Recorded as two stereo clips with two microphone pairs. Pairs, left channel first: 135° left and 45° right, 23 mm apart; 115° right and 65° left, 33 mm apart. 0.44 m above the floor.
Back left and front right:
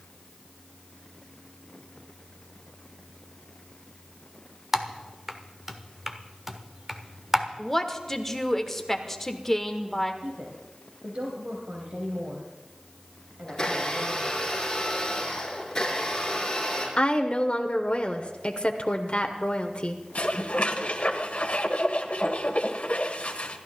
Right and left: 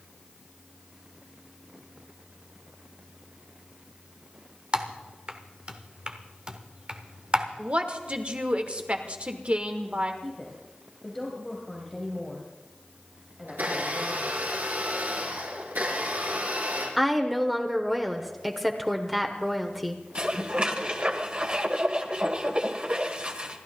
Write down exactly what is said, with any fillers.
What did you expect to gain by... Keep it, but don't work on it anymore. I am no longer royalist, except toward that royalty.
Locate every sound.
4.7 s typing on a keyboard: 20° left, 1.2 m
7.6 s a woman speaking: 60° left, 1.4 m
10.2 s a woman speaking: 40° right, 2.5 m
13.5 s a blender: 65° left, 5 m
17.0 s a woman speaking: 150° left, 1.1 m
20.1 s dishes clattering: 115° left, 1.3 m